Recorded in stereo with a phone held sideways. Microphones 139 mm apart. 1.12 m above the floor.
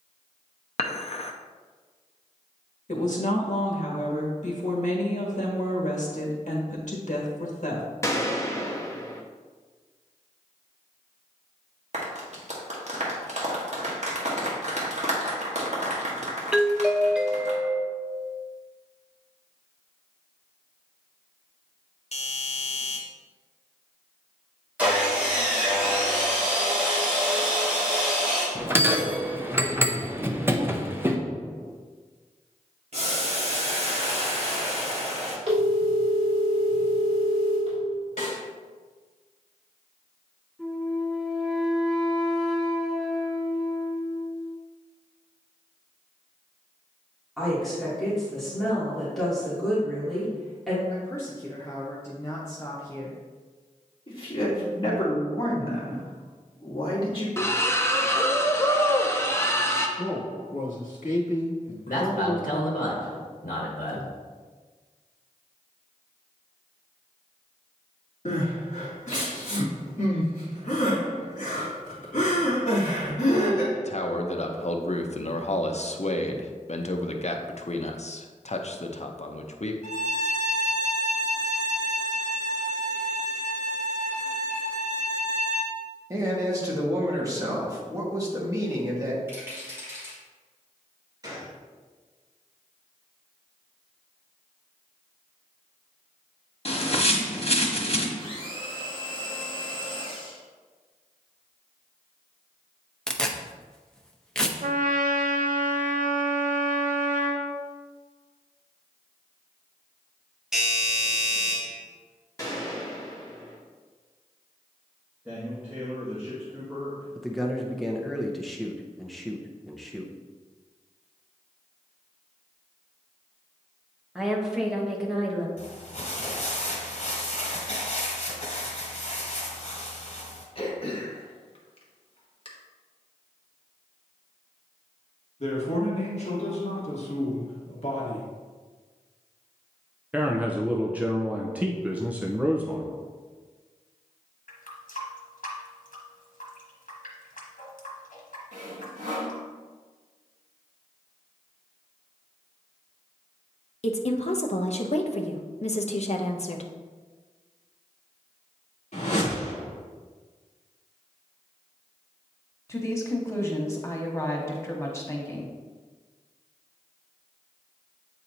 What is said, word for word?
It was not long, however, before many of them were arrested and put to death for theft. I expect it's the smell that does the good, really. And My persecutor, however, did not stop here. If you had never warned them, why did you? Trump was escaping and That's what I was telling the bud. Not a bud. Tower that upheld Ruth and Norhalis swayed, bent over the gap between us, touched the top on which we... And as to the woman herself, what was the meaning of that? Daniel Taylor, the ship's cooper. But the gunners began early to shoot and shoot and shoot. I am afraid I make an idol of Therefore, an angel does not assume a body. Aaron has a little general antique business in Rosemont. It's impossible I should wait for you, Missus Touchette answered. To these conclusions I arrived after much thinking.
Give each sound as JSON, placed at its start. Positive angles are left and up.
{"t": 0.8, "sound": "dishes clattering", "side_deg": 50, "distance_m": 0.5}
{"t": 2.9, "sound": "a woman speaking", "side_deg": 60, "distance_m": 1.5}
{"t": 8.0, "sound": "a gunshot", "side_deg": 20, "distance_m": 0.6}
{"t": 11.9, "sound": "a clap", "side_deg": -55, "distance_m": 1.4}
{"t": 16.5, "sound": "a doorbell", "side_deg": -5, "distance_m": 0.6}
{"t": 22.1, "sound": "a doorbell", "side_deg": 50, "distance_m": 1.0}
{"t": 24.8, "sound": "sawing", "side_deg": -10, "distance_m": 2.5}
{"t": 28.6, "sound": "a bell", "side_deg": -15, "distance_m": 0.5}
{"t": 32.9, "sound": "boiling", "side_deg": -50, "distance_m": 1.6}
{"t": 35.5, "sound": "a phone ringing", "side_deg": -50, "distance_m": 2.5}
{"t": 38.2, "sound": "a snare drum", "side_deg": 60, "distance_m": 2.5}
{"t": 40.6, "sound": "a flute", "side_deg": 0, "distance_m": 1.5}
{"t": 47.4, "sound": "a woman speaking", "side_deg": 0, "distance_m": 2.5}
{"t": 50.9, "sound": "a man speaking", "side_deg": 20, "distance_m": 0.8}
{"t": 54.1, "sound": "a man speaking", "side_deg": 40, "distance_m": 2.5}
{"t": 57.4, "sound": "a splash", "side_deg": 20, "distance_m": 0.5}
{"t": 60.0, "sound": "a man speaking", "side_deg": 70, "distance_m": 1.9}
{"t": 61.9, "sound": "a man speaking", "side_deg": 75, "distance_m": 1.2}
{"t": 68.2, "sound": "crying", "side_deg": 60, "distance_m": 2.5}
{"t": 73.7, "sound": "a man speaking", "side_deg": 55, "distance_m": 0.6}
{"t": 79.8, "sound": "a violin", "side_deg": 60, "distance_m": 1.1}
{"t": 86.1, "sound": "a man speaking", "side_deg": -25, "distance_m": 1.4}
{"t": 89.3, "sound": "a rattle", "side_deg": -20, "distance_m": 2.5}
{"t": 91.2, "sound": "a gunshot", "side_deg": -30, "distance_m": 2.5}
{"t": 96.7, "sound": "a bird", "side_deg": 45, "distance_m": 1.1}
{"t": 98.2, "sound": "a blender", "side_deg": 40, "distance_m": 1.7}
{"t": 103.1, "sound": "tearing paper", "side_deg": 5, "distance_m": 0.6}
{"t": 104.6, "sound": "a trumpet", "side_deg": -75, "distance_m": 0.6}
{"t": 110.5, "sound": "a doorbell", "side_deg": -5, "distance_m": 2.5}
{"t": 112.4, "sound": "a gunshot", "side_deg": 25, "distance_m": 1.5}
{"t": 115.2, "sound": "a man speaking", "side_deg": -15, "distance_m": 1.7}
{"t": 117.2, "sound": "a man speaking", "side_deg": 0, "distance_m": 0.6}
{"t": 124.2, "sound": "a woman speaking", "side_deg": -5, "distance_m": 1.2}
{"t": 125.6, "sound": "crumpling", "side_deg": 55, "distance_m": 1.5}
{"t": 130.6, "sound": "throat clearing", "side_deg": 45, "distance_m": 1.1}
{"t": 135.4, "sound": "a man speaking", "side_deg": 50, "distance_m": 1.4}
{"t": 140.1, "sound": "a man speaking", "side_deg": -10, "distance_m": 0.6}
{"t": 144.5, "sound": "a running tap", "side_deg": 75, "distance_m": 1.1}
{"t": 148.5, "sound": "sawing", "side_deg": -60, "distance_m": 1.5}
{"t": 153.8, "sound": "a woman speaking", "side_deg": 50, "distance_m": 0.6}
{"t": 158.9, "sound": "a whoosh", "side_deg": 55, "distance_m": 1.9}
{"t": 162.7, "sound": "a woman speaking", "side_deg": 20, "distance_m": 1.2}